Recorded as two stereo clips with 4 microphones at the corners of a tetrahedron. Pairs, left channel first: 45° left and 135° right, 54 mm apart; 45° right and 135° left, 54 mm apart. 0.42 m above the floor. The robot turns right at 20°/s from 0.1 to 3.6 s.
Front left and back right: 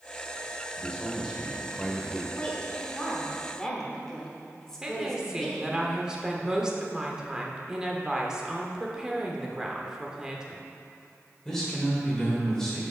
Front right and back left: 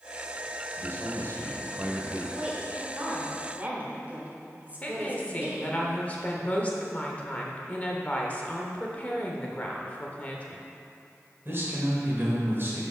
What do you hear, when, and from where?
0.8 s a man speaking: 110° left, 1.3 m; by 2.3 s 140° left, 1.3 m
2.4 s a woman speaking: 90° left, 1.0 m; by 5.8 s 115° left, 1.0 m
4.8 s a woman speaking: 70° right, 0.8 m
11.4 s a man speaking: 125° left, 1.7 m